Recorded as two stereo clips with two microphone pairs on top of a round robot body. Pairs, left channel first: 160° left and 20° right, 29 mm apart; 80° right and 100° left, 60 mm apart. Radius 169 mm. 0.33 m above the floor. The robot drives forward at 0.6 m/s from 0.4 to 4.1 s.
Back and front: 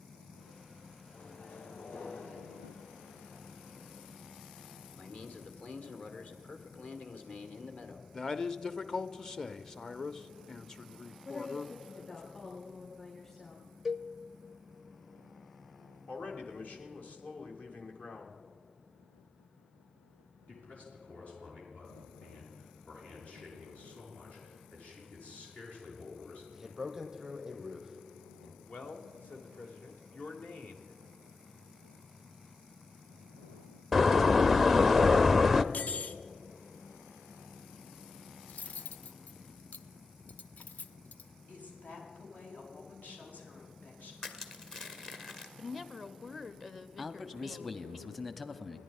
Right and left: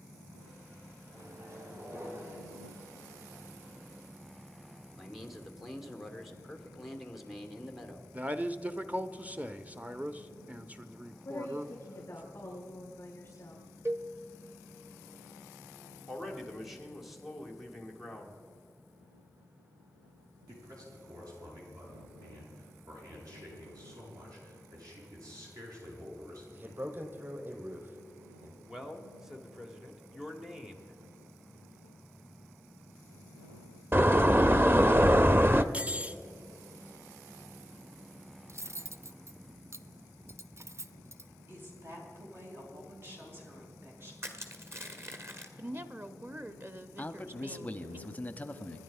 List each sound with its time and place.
1.1 s a microwave: 130° left, 3 m; by 2.4 s 140° left, 3.5 m
5.0 s a man speaking: 175° right, 2.5 m
8.1 s a man speaking: 100° left, 1.0 m
11.2 s a woman speaking: 120° right, 7.5 m
13.8 s a cowbell: 55° left, 0.8 m
16.1 s a man speaking: 175° right, 2.5 m
20.5 s a man speaking: 120° left, 6 m
26.5 s a man speaking: 50° left, 3 m
28.7 s a man speaking: straight behind, 1.9 m
33.9 s a door slam: 60° left, 0.9 m
35.7 s cutlery clinking: 165° left, 0.8 m
38.5 s cutlery clinking: 130° left, 0.7 m
41.5 s a woman speaking: 145° left, 4.5 m
44.2 s crushing: 85° left, 1.8 m
45.6 s a woman speaking: 70° left, 1.1 m
47.0 s a man speaking: 100° right, 1.1 m